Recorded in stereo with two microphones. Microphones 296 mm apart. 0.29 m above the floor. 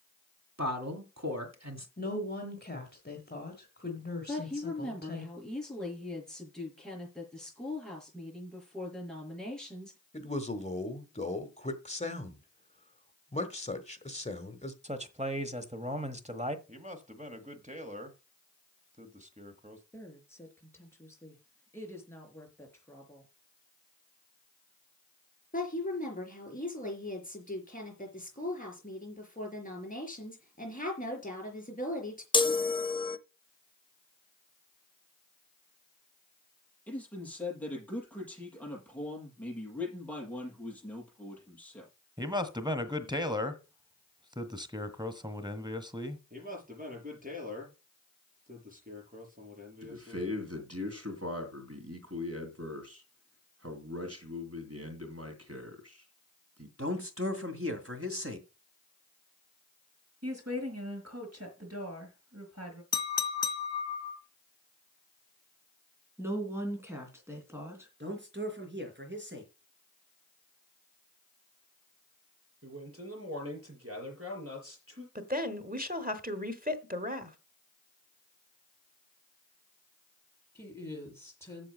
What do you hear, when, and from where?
0.6 s a woman speaking: 60° right (ahead or behind), 2 m
2.0 s a woman speaking: 35° left (ahead or behind), 2 m
4.3 s a woman speaking: centre (ahead or behind), 6 m
10.1 s a man speaking: 20° left (ahead or behind), 1.5 m
14.8 s a man speaking: 25° right (ahead or behind), 1.2 m
16.7 s a man speaking: 25° right (ahead or behind), 1.6 m
19.9 s a woman speaking: 10° left (ahead or behind), 4 m
25.5 s a woman speaking: 25° left (ahead or behind), 4.5 m
32.3 s a chime: 15° left (ahead or behind), 0.6 m
36.9 s a man speaking: 5° left (ahead or behind), 7 m
42.2 s a man speaking: 15° right (ahead or behind), 1.2 m
46.3 s a man speaking: 30° right (ahead or behind), 6 m
49.8 s a man speaking: 55° right (ahead or behind), 3 m
56.8 s a man speaking: 50° right (ahead or behind), 2 m
60.2 s a woman speaking: 55° right (ahead or behind), 5 m
62.9 s a clink: 15° left (ahead or behind), 1.5 m
66.2 s a woman speaking: 10° right (ahead or behind), 3.5 m
68.0 s a man speaking: 40° right (ahead or behind), 4 m
72.6 s a man speaking: 50° right (ahead or behind), 6 m
75.2 s a woman speaking: 30° right (ahead or behind), 1.3 m
80.5 s a woman speaking: 10° left (ahead or behind), 7.5 m